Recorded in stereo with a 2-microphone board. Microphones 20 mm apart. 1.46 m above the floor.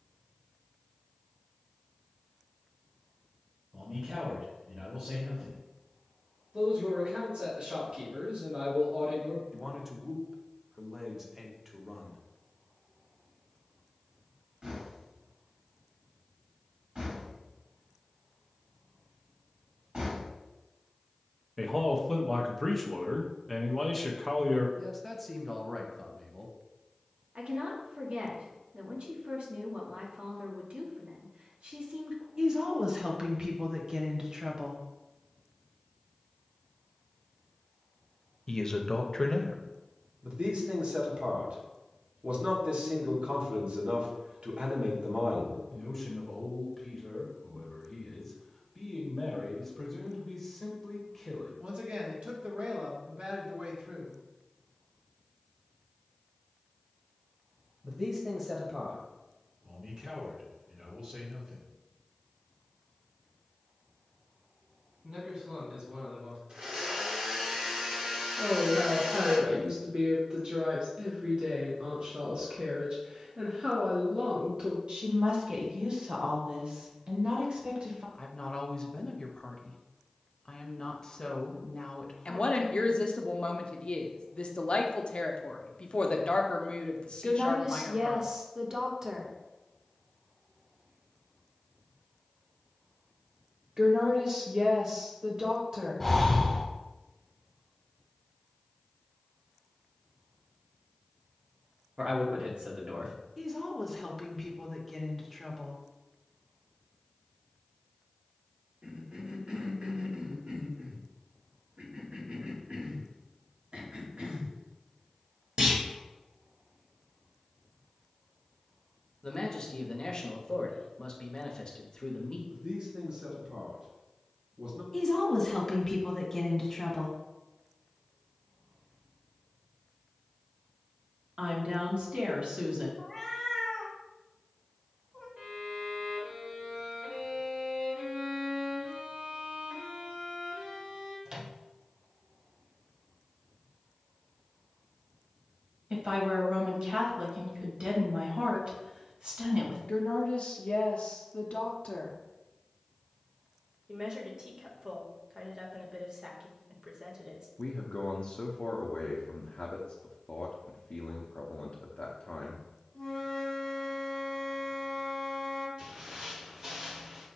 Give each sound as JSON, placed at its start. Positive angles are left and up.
{"t": 3.7, "sound": "a man speaking", "side_deg": -60, "distance_m": 1.4}
{"t": 6.5, "sound": "a man speaking", "side_deg": -65, "distance_m": 1.8}
{"t": 9.5, "sound": "a man speaking", "side_deg": -15, "distance_m": 0.8}
{"t": 14.6, "sound": "knocking", "side_deg": -55, "distance_m": 1.2}
{"t": 21.6, "sound": "a man speaking", "side_deg": 5, "distance_m": 0.5}
{"t": 24.8, "sound": "a man speaking", "side_deg": 0, "distance_m": 0.7}
{"t": 27.4, "sound": "a woman speaking", "side_deg": -80, "distance_m": 1.1}
{"t": 32.4, "sound": "a woman speaking", "side_deg": -35, "distance_m": 0.9}
{"t": 38.5, "sound": "a man speaking", "side_deg": 30, "distance_m": 0.5}
{"t": 40.2, "sound": "a man speaking", "side_deg": -70, "distance_m": 1.1}
{"t": 45.7, "sound": "a man speaking", "side_deg": 5, "distance_m": 1.2}
{"t": 51.6, "sound": "a man speaking", "side_deg": -65, "distance_m": 1.2}
{"t": 57.8, "sound": "a man speaking", "side_deg": -30, "distance_m": 0.9}
{"t": 59.6, "sound": "a man speaking", "side_deg": -50, "distance_m": 1.0}
{"t": 65.0, "sound": "a man speaking", "side_deg": -55, "distance_m": 2.0}
{"t": 66.5, "sound": "a blender", "side_deg": -75, "distance_m": 2.0}
{"t": 68.4, "sound": "a woman speaking", "side_deg": -55, "distance_m": 0.8}
{"t": 74.9, "sound": "a woman speaking", "side_deg": -50, "distance_m": 1.2}
{"t": 78.2, "sound": "a woman speaking", "side_deg": 35, "distance_m": 0.6}
{"t": 82.2, "sound": "a woman speaking", "side_deg": 60, "distance_m": 0.6}
{"t": 87.2, "sound": "a woman speaking", "side_deg": -30, "distance_m": 0.9}
{"t": 93.8, "sound": "a woman speaking", "side_deg": -45, "distance_m": 1.0}
{"t": 96.0, "sound": "breathing", "side_deg": 5, "distance_m": 0.6}
{"t": 102.0, "sound": "a man speaking", "side_deg": -75, "distance_m": 1.1}
{"t": 103.4, "sound": "a woman speaking", "side_deg": -10, "distance_m": 0.9}
{"t": 108.8, "sound": "a cough", "side_deg": -75, "distance_m": 1.3}
{"t": 115.6, "sound": "a clunk", "side_deg": -55, "distance_m": 1.7}
{"t": 119.2, "sound": "a man speaking", "side_deg": 35, "distance_m": 0.8}
{"t": 122.5, "sound": "a man speaking", "side_deg": -45, "distance_m": 1.7}
{"t": 124.9, "sound": "a woman speaking", "side_deg": 10, "distance_m": 1.3}
{"t": 131.4, "sound": "a woman speaking", "side_deg": -75, "distance_m": 1.2}
{"t": 133.0, "sound": "a cat meowing", "side_deg": -5, "distance_m": 1.5}
{"t": 135.4, "sound": "a violin", "side_deg": -70, "distance_m": 2.0}
{"t": 141.2, "sound": "a microwave", "side_deg": -30, "distance_m": 0.6}
{"t": 145.9, "sound": "a woman speaking", "side_deg": -55, "distance_m": 1.3}
{"t": 149.9, "sound": "a woman speaking", "side_deg": 80, "distance_m": 0.5}
{"t": 153.9, "sound": "a woman speaking", "side_deg": -35, "distance_m": 1.0}
{"t": 157.6, "sound": "a man speaking", "side_deg": 85, "distance_m": 0.5}
{"t": 162.9, "sound": "a flute", "side_deg": 35, "distance_m": 1.2}
{"t": 165.8, "sound": "footsteps", "side_deg": -45, "distance_m": 1.9}